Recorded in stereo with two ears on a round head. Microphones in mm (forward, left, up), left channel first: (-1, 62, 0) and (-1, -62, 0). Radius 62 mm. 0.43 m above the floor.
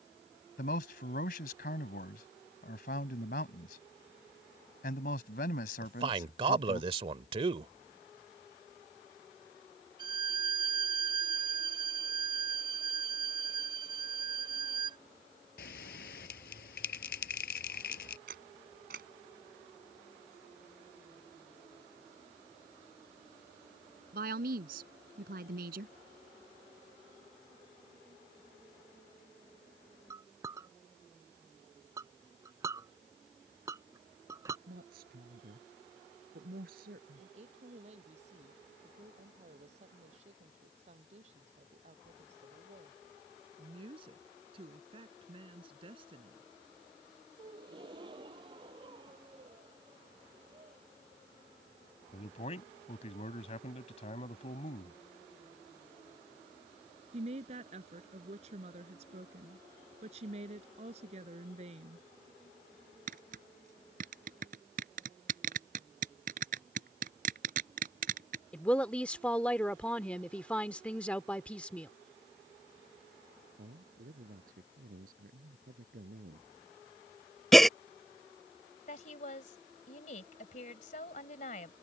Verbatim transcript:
The most ferocious carnivores are found in the mountains, and the most venomous serpents... Fine gobbler, this one, too. By all means, replied the Major. Not stronger, but more certain. In eight twenty-nine B C, the great empire was suddenly shaken to its foundations by the outbreak of civil war. Music to affect man's destiny. Any point? Both these murders happened at the time of the full moon. He made that effort of which her mother had spoken, but she made it altogether in vain. It will at least fall lighter upon him if he finds things out by piecemeal. All Liverlock's recordings are in the public domain. That he was unique appeared so undeniable.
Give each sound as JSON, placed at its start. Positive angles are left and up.
{"t": 0.6, "sound": "a man speaking", "side_deg": 70}
{"t": 5.8, "sound": "a man speaking", "side_deg": -40}
{"t": 10.0, "sound": "a violin", "side_deg": -30}
{"t": 15.6, "sound": "a bell", "side_deg": 80}
{"t": 18.3, "sound": "a camera shutter", "side_deg": -75}
{"t": 24.1, "sound": "a woman speaking", "side_deg": -70}
{"t": 30.1, "sound": "a clink", "side_deg": -25}
{"t": 34.7, "sound": "a woman speaking", "side_deg": -75}
{"t": 37.2, "sound": "a woman speaking", "side_deg": -50}
{"t": 43.6, "sound": "a woman speaking", "side_deg": -40}
{"t": 47.4, "sound": "a gasp", "side_deg": -35}
{"t": 52.1, "sound": "a man speaking", "side_deg": 50}
{"t": 57.1, "sound": "a woman speaking", "side_deg": -50}
{"t": 63.1, "sound": "tapping", "side_deg": -65}
{"t": 68.5, "sound": "a woman speaking", "side_deg": 10}
{"t": 73.6, "sound": "a man speaking", "side_deg": -65}
{"t": 77.5, "sound": "a gasp", "side_deg": 0}
{"t": 78.9, "sound": "a woman speaking", "side_deg": 55}